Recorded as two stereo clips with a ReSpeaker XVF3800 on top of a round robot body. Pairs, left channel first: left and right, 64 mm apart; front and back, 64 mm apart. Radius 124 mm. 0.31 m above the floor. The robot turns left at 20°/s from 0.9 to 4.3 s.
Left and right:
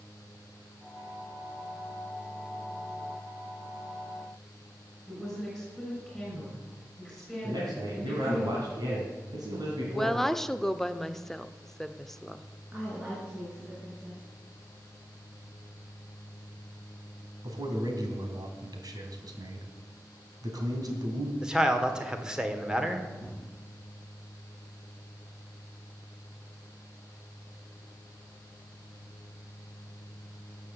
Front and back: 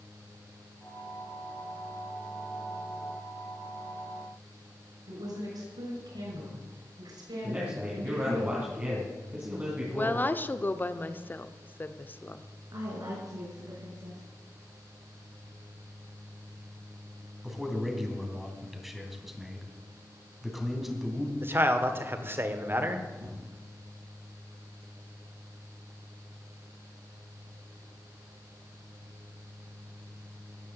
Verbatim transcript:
The next day, he ran the watch again to see what was Well, before I him. shall go by myself, said Miss Luck. I like you, said the princess. Before the regular allotment of shares was made, the claims of the woman... The child ought to have a say in the matter.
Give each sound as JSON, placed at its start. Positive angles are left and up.
{"t": 5.1, "sound": "a woman speaking", "azimuth_deg": 180, "distance_m": 6.0}
{"t": 7.4, "sound": "a man speaking", "azimuth_deg": -115, "distance_m": 3.0}
{"t": 9.9, "sound": "a woman speaking", "azimuth_deg": 10, "distance_m": 0.9}
{"t": 12.7, "sound": "a woman speaking", "azimuth_deg": -160, "distance_m": 6.0}
{"t": 17.4, "sound": "a man speaking", "azimuth_deg": -90, "distance_m": 2.5}
{"t": 21.4, "sound": "a man speaking", "azimuth_deg": -160, "distance_m": 1.8}
{"t": 23.2, "sound": "an explosion", "azimuth_deg": -145, "distance_m": 7.5}